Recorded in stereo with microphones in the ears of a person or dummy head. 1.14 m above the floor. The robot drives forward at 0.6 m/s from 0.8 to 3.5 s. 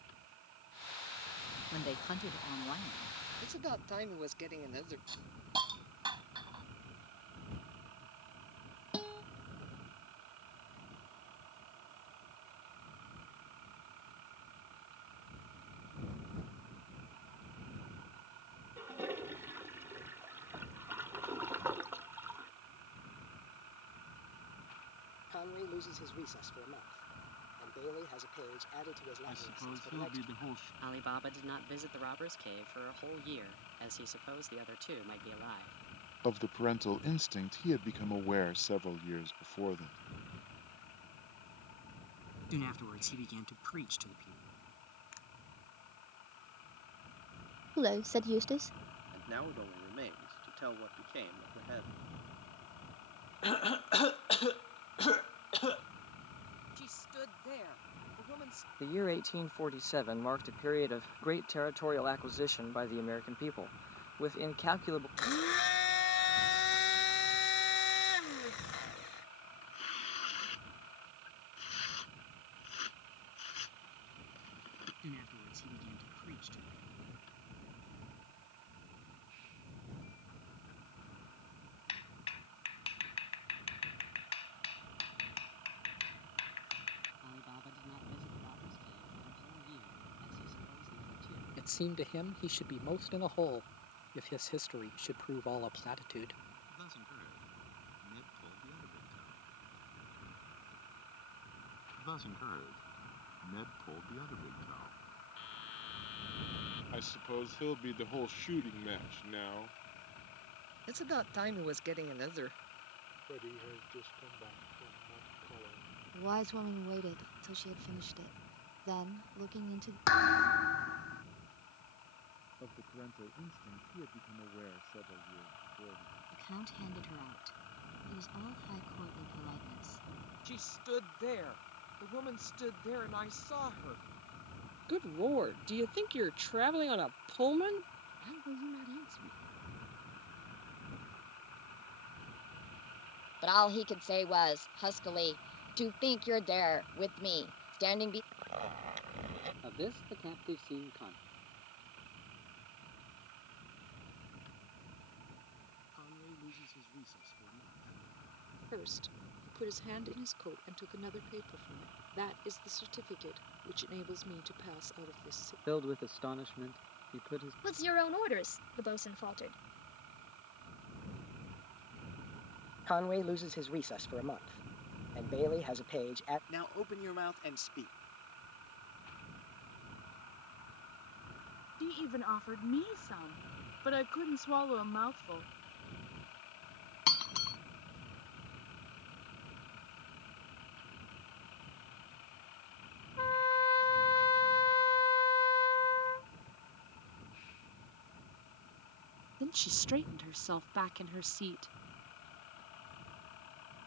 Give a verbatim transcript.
when they hunted on land. It's about time he was getting another. Conway loses his recess for a month, and Bailey has a page added to his Latin lessons. I suppose he'll be the host. Ali Baba did not visit the robber's cave for a whole year, as he supposed the other two might be alive. Of the parental instinct he had become aware several years before that. Soon afterwards, he began to preach to the people. Hello, said Eustace. And now it only remains to tell what became of the head. She stood there. The woman's... The year eighteen forty-seven marked a period of great territorial acquisition by the American people, with incalculable... Soon afterwards, he began to preach to the people. It seemed to him he should be most in a hole if his history should prove all a platitude. Thus encouraged, Ned told the other big tale. Thus encouraged, Ned told the other big tale. I suppose he'll be the whole shooting match now. It's about time he was getting another. Freddie has just come back from Mount Collar. The wise woman waited till she had finished it. Then, looking into... Of the parental instinct he had become aware several years before that. The Count handed her out. He was all high courtly politeness. She stood there. The woman stood there and I saw her. Good Lord, do you think you're traveling on a Pullman? Why will you not answer me? But all he could say was, huskily, to think you're there with me, standing be... Of this the captive seemed conscious. Conway loses his recess for a month. First, he put his hand in his coat and took another paper from it. That is the certificate which enables me to pass out of this city. Filled with astonishment, he put his... What's your own orders? The boatswain faltered. Conway loses his recess for a month, and Bailey has a page at... Now open your mouth and speak. She even offered me some, but I couldn't swallow a mouthful. Then she straightened herself back in her seat.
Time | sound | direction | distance
1.7 | a woman speaking | 45° left (ahead or behind) | ?
3.4 | a woman speaking | 45° right (ahead or behind) | ?
5.1 | a hiss | 25° right (ahead or behind) | ?
8.9 | a guitar | 5° right (ahead or behind) | ?
18.8 | a toilet flushing | 15° right (ahead or behind) | ?
25.3 | a man speaking | 45° left (ahead or behind) | ?
29.3 | a man speaking | 80° left | ?
30.8 | a man speaking | 75° right (ahead or behind) | ?
36.2 | a man speaking | 35° left (ahead or behind) | ?
42.5 | a man speaking | 90° left | ?
45.1 | a finger snap | 75° left (ahead or behind) | ?
47.8 | a woman speaking | 20° right (ahead or behind) | ?
49.1 | a man speaking | 75° right (ahead or behind) | ?
53.4 | a cough | 30° left (ahead or behind) | ?
56.8 | a woman speaking | 80° left | ?
58.8 | a man speaking | 15° left (ahead or behind) | ?
65.2 | a blender | 65° left (ahead or behind) | ?
69.6 | tearing paper | 40° left (ahead or behind) | ?
75.0 | a man speaking | 60° right (ahead or behind) | ?
81.9 | a clap | 30° left (ahead or behind) | ?
87.2 | a man speaking | 25° right (ahead or behind) | ?
91.6 | a man speaking | 45° left (ahead or behind) | ?
96.7 | a man speaking | 70° right (ahead or behind) | ?
102.0 | a man speaking | 25° left (ahead or behind) | ?
105.4 | a buzzer | 80° left | ?
106.9 | a man speaking | 40° left (ahead or behind) | ?
110.9 | a woman speaking | 50° right (ahead or behind) | ?
113.3 | a man speaking | 10° left (ahead or behind) | ?
116.1 | a woman speaking | 85° right | ?
120.1 | a thud | 75° left (ahead or behind) | ?
122.6 | a man speaking | 15° left (ahead or behind) | ?
126.3 | a woman speaking | 55° left (ahead or behind) | ?
130.4 | a woman speaking | 65° left (ahead or behind) | ?
134.9 | a woman speaking | 30° right (ahead or behind) | ?
138.2 | a woman speaking | 50° right (ahead or behind) | ?
143.4 | a woman speaking | 30° left (ahead or behind) | ?
148.3 | a zipper | 45° right (ahead or behind) | ?
149.6 | a man speaking | 20° right (ahead or behind) | ?
155.9 | a man speaking | 60° left (ahead or behind) | ?
158.7 | a woman speaking | 40° right (ahead or behind) | ?
165.7 | a man speaking | 5° right (ahead or behind) | ?
167.6 | a woman speaking | 45° left (ahead or behind) | ?
172.9 | a man speaking | 5° left (ahead or behind) | ?
176.5 | a man speaking | 80° left | ?
181.8 | a woman speaking | 70° left (ahead or behind) | ?
187.1 | breaking glass | 60° left (ahead or behind) | ?
193.2 | a trumpet | 30° left (ahead or behind) | ?
199.4 | a woman speaking | 75° right (ahead or behind) | ?